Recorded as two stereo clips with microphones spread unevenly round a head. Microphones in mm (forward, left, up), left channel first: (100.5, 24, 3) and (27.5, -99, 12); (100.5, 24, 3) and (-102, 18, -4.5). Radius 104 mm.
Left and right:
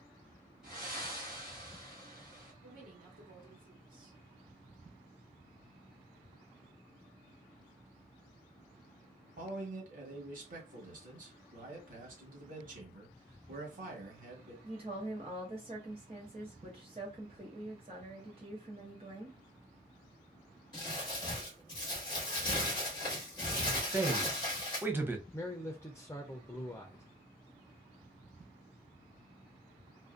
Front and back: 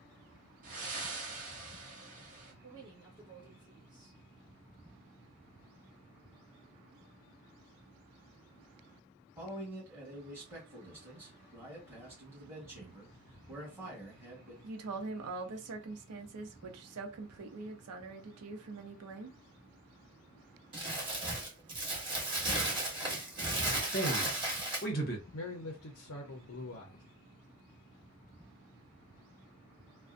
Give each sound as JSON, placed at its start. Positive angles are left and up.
{"t": 0.6, "sound": "breathing", "azimuth_deg": 160, "distance_m": 0.8}
{"t": 2.6, "sound": "a woman speaking", "azimuth_deg": -105, "distance_m": 1.1}
{"t": 9.4, "sound": "a man speaking", "azimuth_deg": -100, "distance_m": 1.3}
{"t": 14.6, "sound": "a woman speaking", "azimuth_deg": 175, "distance_m": 0.6}
{"t": 20.7, "sound": "crumpling", "azimuth_deg": 120, "distance_m": 1.1}
{"t": 23.9, "sound": "a man speaking", "azimuth_deg": -45, "distance_m": 0.8}
{"t": 25.3, "sound": "a man speaking", "azimuth_deg": -15, "distance_m": 0.5}